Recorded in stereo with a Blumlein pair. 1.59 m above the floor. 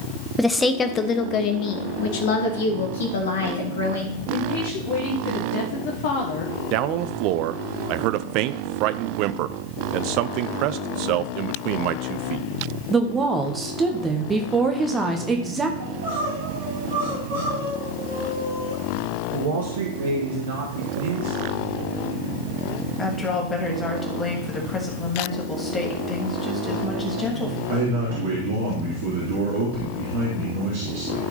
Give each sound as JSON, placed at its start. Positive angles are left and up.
{"t": 0.4, "sound": "a woman speaking", "azimuth_deg": 0, "distance_m": 1.0}
{"t": 4.3, "sound": "a woman speaking", "azimuth_deg": 50, "distance_m": 1.4}
{"t": 6.7, "sound": "a man speaking", "azimuth_deg": -40, "distance_m": 0.5}
{"t": 12.9, "sound": "a woman speaking", "azimuth_deg": -20, "distance_m": 1.1}
{"t": 15.8, "sound": "crying", "azimuth_deg": -65, "distance_m": 4.0}
{"t": 19.3, "sound": "a man speaking", "azimuth_deg": -65, "distance_m": 1.5}
{"t": 23.0, "sound": "a woman speaking", "azimuth_deg": 15, "distance_m": 2.5}
{"t": 27.7, "sound": "a man speaking", "azimuth_deg": -65, "distance_m": 3.0}